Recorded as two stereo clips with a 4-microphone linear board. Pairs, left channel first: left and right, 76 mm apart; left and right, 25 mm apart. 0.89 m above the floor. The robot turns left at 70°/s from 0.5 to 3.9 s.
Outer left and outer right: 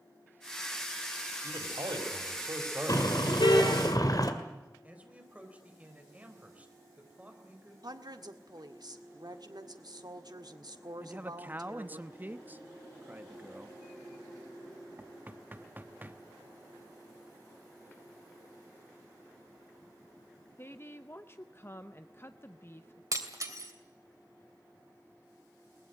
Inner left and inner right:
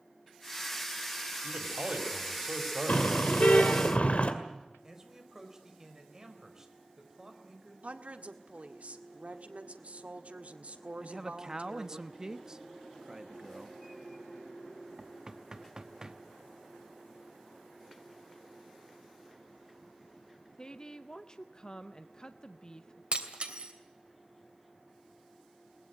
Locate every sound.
1.4 s a man speaking: 60° right, 4.5 m; by 3.9 s 130° left, 4.5 m
2.9 s a car horn: 130° left, 2 m; by 4.3 s 60° left, 2 m
4.8 s a man speaking: 20° right (ahead or behind), 4.5 m
7.8 s a woman speaking: 70° right (ahead or behind), 1.8 m
11.0 s a man speaking: 25° right (ahead or behind), 0.9 m
15.0 s knocking: 25° right (ahead or behind), 1.1 m
20.6 s a woman speaking: 35° left (ahead or behind), 0.8 m
23.1 s breaking glass: 50° right (ahead or behind), 2.5 m